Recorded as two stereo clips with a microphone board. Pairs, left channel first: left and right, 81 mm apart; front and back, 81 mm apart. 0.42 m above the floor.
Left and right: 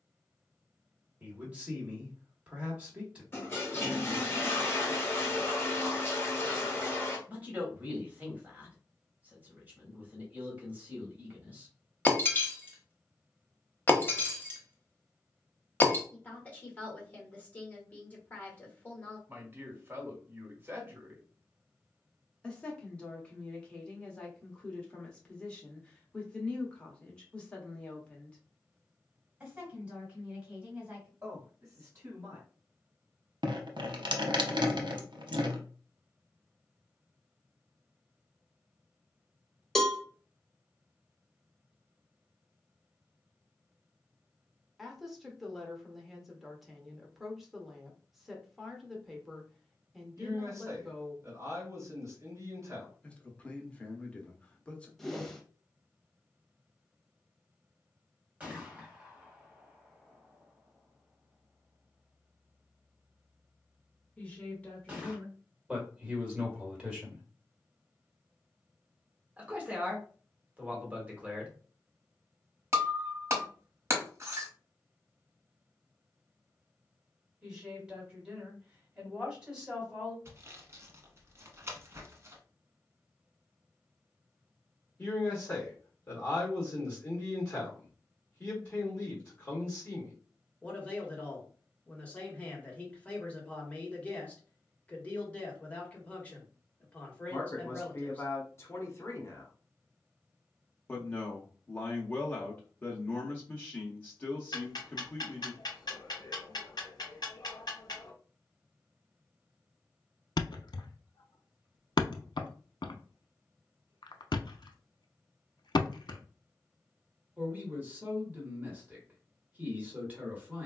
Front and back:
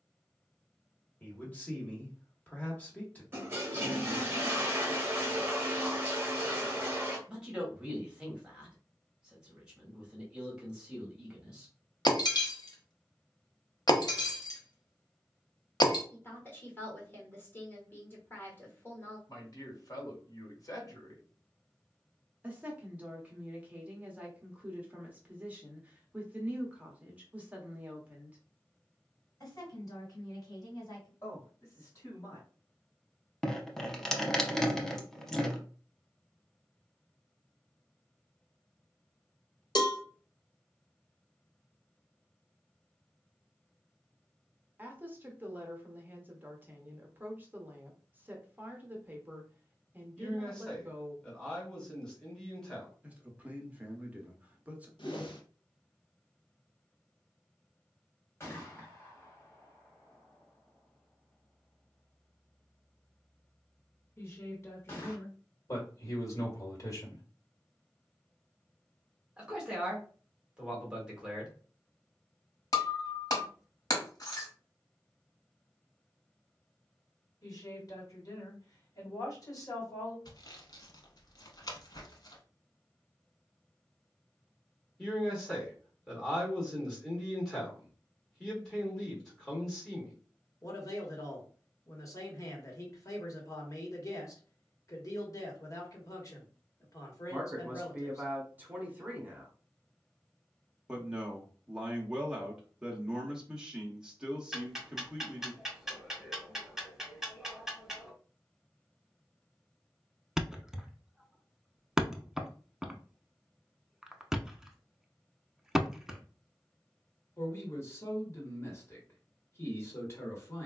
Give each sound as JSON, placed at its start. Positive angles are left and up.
{"t": 1.2, "sound": "a man speaking", "azimuth_deg": -40, "distance_m": 1.5}
{"t": 3.3, "sound": "a toilet flushing", "azimuth_deg": 135, "distance_m": 1.0}
{"t": 7.3, "sound": "a man speaking", "azimuth_deg": -120, "distance_m": 1.4}
{"t": 12.1, "sound": "breaking glass", "azimuth_deg": 30, "distance_m": 0.9}
{"t": 16.1, "sound": "a woman speaking", "azimuth_deg": 45, "distance_m": 1.5}
{"t": 19.3, "sound": "a man speaking", "azimuth_deg": -30, "distance_m": 1.5}
{"t": 22.4, "sound": "a woman speaking", "azimuth_deg": 140, "distance_m": 0.8}
{"t": 29.4, "sound": "a woman speaking", "azimuth_deg": -25, "distance_m": 2.0}
{"t": 31.2, "sound": "a man speaking", "azimuth_deg": -40, "distance_m": 1.6}
{"t": 33.4, "sound": "dripping", "azimuth_deg": -85, "distance_m": 0.6}
{"t": 39.8, "sound": "a cowbell", "azimuth_deg": 5, "distance_m": 1.0}
{"t": 44.8, "sound": "a woman speaking", "azimuth_deg": -175, "distance_m": 0.8}
{"t": 50.2, "sound": "a man speaking", "azimuth_deg": -80, "distance_m": 1.7}
{"t": 53.0, "sound": "a man speaking", "azimuth_deg": 140, "distance_m": 0.8}
{"t": 55.0, "sound": "a whoosh", "azimuth_deg": 5, "distance_m": 0.6}
{"t": 58.4, "sound": "a gunshot", "azimuth_deg": -30, "distance_m": 1.2}
{"t": 64.2, "sound": "a woman speaking", "azimuth_deg": 30, "distance_m": 0.9}
{"t": 65.7, "sound": "a man speaking", "azimuth_deg": -15, "distance_m": 1.7}
{"t": 69.4, "sound": "a man speaking", "azimuth_deg": -120, "distance_m": 1.2}
{"t": 72.7, "sound": "breaking glass", "azimuth_deg": -35, "distance_m": 1.4}
{"t": 77.4, "sound": "a woman speaking", "azimuth_deg": -15, "distance_m": 1.8}
{"t": 80.2, "sound": "sawing", "azimuth_deg": -35, "distance_m": 0.8}
{"t": 85.0, "sound": "a man speaking", "azimuth_deg": 75, "distance_m": 1.3}
{"t": 90.6, "sound": "a man speaking", "azimuth_deg": 25, "distance_m": 1.3}
{"t": 97.3, "sound": "a man speaking", "azimuth_deg": 120, "distance_m": 1.2}
{"t": 100.9, "sound": "a man speaking", "azimuth_deg": 110, "distance_m": 0.8}
{"t": 104.5, "sound": "ticking", "azimuth_deg": 95, "distance_m": 1.0}
{"t": 110.4, "sound": "a thud", "azimuth_deg": 95, "distance_m": 0.5}
{"t": 117.4, "sound": "a man speaking", "azimuth_deg": -35, "distance_m": 1.3}